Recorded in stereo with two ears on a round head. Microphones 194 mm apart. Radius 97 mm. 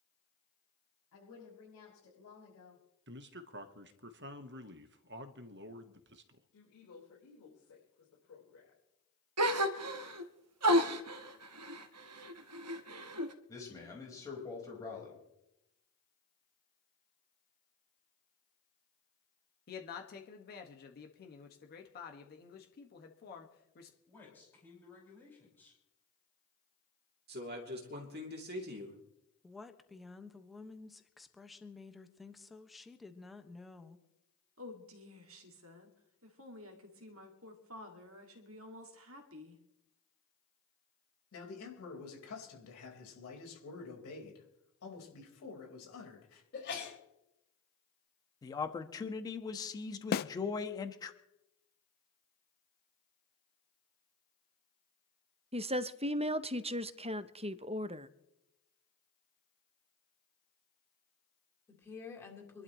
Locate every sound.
1.1 s a woman speaking: 85° left, 6.5 m
3.1 s a man speaking: 55° right (ahead or behind), 1.0 m
6.5 s a woman speaking: 85° left, 4 m
9.4 s a gasp: 85° right, 1.0 m
13.5 s a man speaking: 15° left (ahead or behind), 4.5 m
19.7 s a man speaking: 45° left (ahead or behind), 1.4 m
24.1 s a man speaking: 10° left (ahead or behind), 6 m
27.3 s a man speaking: 50° right (ahead or behind), 2.5 m
29.4 s a woman speaking: centre (ahead or behind), 1.2 m
34.6 s a woman speaking: 65° right (ahead or behind), 2 m
41.3 s a man speaking: 70° left (ahead or behind), 4 m
46.5 s a sneeze: 50° left (ahead or behind), 5 m
48.4 s a man speaking: 20° left (ahead or behind), 1.2 m
50.1 s a snare drum: 45° left (ahead or behind), 0.6 m
55.5 s a woman speaking: 30° right (ahead or behind), 0.6 m
61.7 s a woman speaking: 15° left (ahead or behind), 3 m